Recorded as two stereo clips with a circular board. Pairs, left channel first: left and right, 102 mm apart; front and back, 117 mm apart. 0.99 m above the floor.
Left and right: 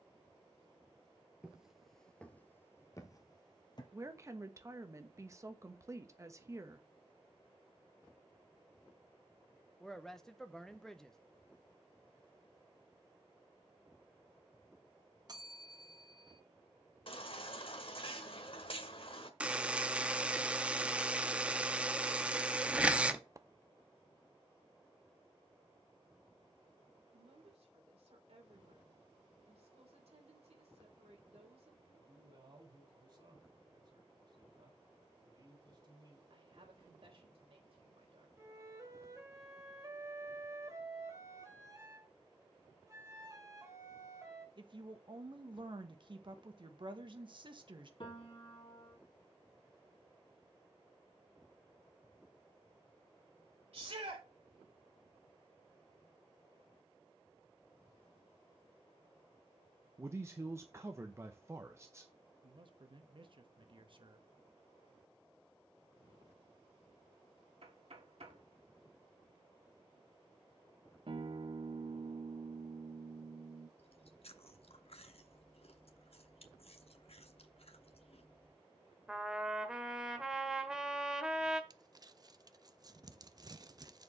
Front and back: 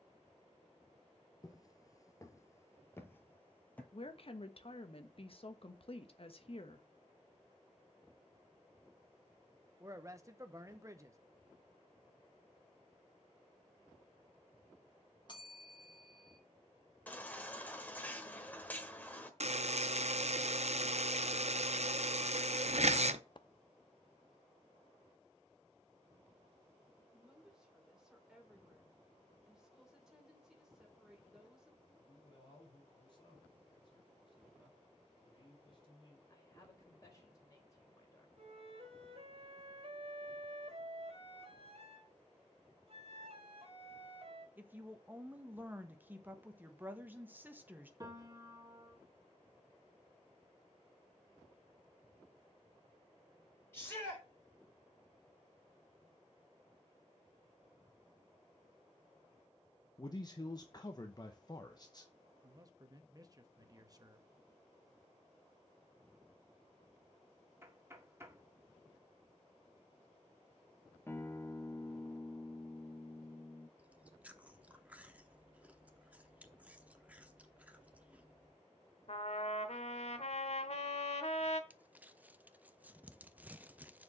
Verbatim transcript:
Where can retirement be so complete as here? We're arrested for burning bridges. If you will only learn to keep up with your brothers and sisters. Shit! Were these hills covered by forests? You must prevent mischief, my dear sir.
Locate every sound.
1.4 s footsteps: 20° right, 1.1 m; by 3.8 s 75° left, 1.4 m
3.9 s a woman speaking: 30° right, 1.1 m
9.8 s a man speaking: 170° left, 0.7 m
15.3 s a bell: 45° right, 1.4 m
17.1 s a baby crying: 75° left, 1.2 m
19.4 s a buzzer: 165° right, 0.6 m
23.4 s a splash: 40° right, 0.5 m
27.1 s a woman speaking: 95° right, 3 m
31.8 s a man speaking: 50° right, 4 m
36.3 s a woman speaking: 60° right, 3.5 m
38.4 s a flute: 145° right, 1.8 m
44.6 s a woman speaking: 110° right, 1.2 m
48.0 s a piano: 120° left, 2 m
53.7 s a shout: 70° right, 4 m
60.0 s a man speaking: 40° right, 0.8 m
62.4 s a man speaking: 125° right, 1.1 m
67.6 s knocking: 110° right, 1.8 m
71.1 s a guitar: 70° right, 0.6 m
73.8 s chewing: 100° left, 1.0 m
79.1 s a trumpet: 10° right, 1.1 m
81.7 s crumpling: 110° right, 0.5 m